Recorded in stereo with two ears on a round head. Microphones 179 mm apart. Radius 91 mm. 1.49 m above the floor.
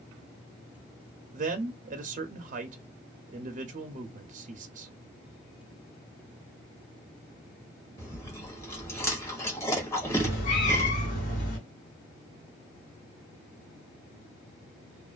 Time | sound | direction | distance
1.3 | a man speaking | 45° right (ahead or behind) | 0.5 m
8.0 | chewing | 15° left (ahead or behind) | 1.0 m
10.2 | a cat meowing | 45° left (ahead or behind) | 1.9 m